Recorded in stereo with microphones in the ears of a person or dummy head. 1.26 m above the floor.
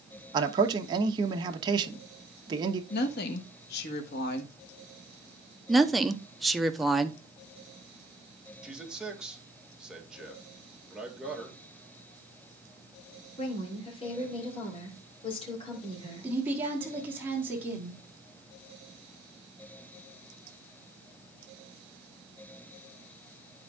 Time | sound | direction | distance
0.3 | a man speaking | 25° right (ahead or behind) | 0.9 m
2.9 | a woman speaking | 65° left (ahead or behind) | 1.3 m
5.7 | a woman speaking | centre (ahead or behind) | 0.6 m
8.6 | a man speaking | 5° right (ahead or behind) | 1.9 m
13.4 | a woman speaking | 35° left (ahead or behind) | 3 m
16.2 | a woman speaking | 10° right (ahead or behind) | 2.5 m